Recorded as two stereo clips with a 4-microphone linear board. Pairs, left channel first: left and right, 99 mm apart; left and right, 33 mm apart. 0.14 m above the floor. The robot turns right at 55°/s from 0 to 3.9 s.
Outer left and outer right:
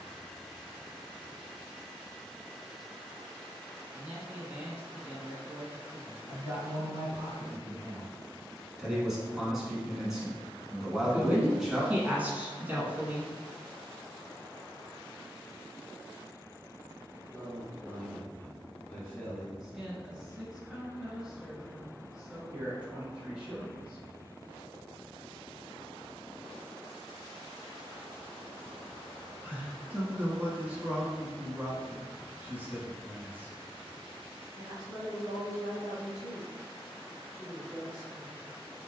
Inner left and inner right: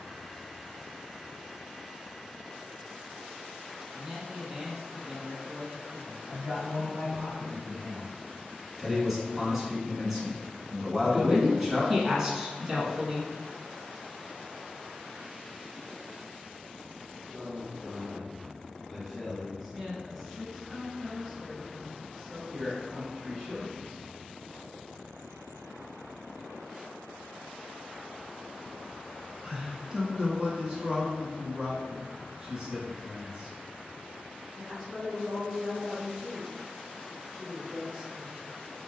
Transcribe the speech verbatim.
Teddy was honest. Few convinced me. And the wild Oh, boar, really? He Chow? asked doubtfully. Well, um, my failures. Yeah, a six-pound dinosaur can sell here at twenty-three shillings. I don't know what is wrong with you, Robin, she said at last. Perhaps Mother was always right about you too. She was a jealous woman.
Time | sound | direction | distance
3.9 | a man speaking | 10° right (ahead or behind) | 1.2 m
6.3 | a man speaking | 35° right (ahead or behind) | 1.7 m
8.8 | a man speaking | 5° right (ahead or behind) | 1.1 m
11.0 | a woman speaking | 15° right (ahead or behind) | 1.1 m
17.3 | a man speaking | 15° left (ahead or behind) | 1.8 m
19.6 | a woman speaking | 5° right (ahead or behind) | 1.5 m
22.5 | a man speaking | 10° right (ahead or behind) | 1.9 m
29.4 | a man speaking | 20° right (ahead or behind) | 1.1 m
34.6 | a woman speaking | 5° right (ahead or behind) | 1.9 m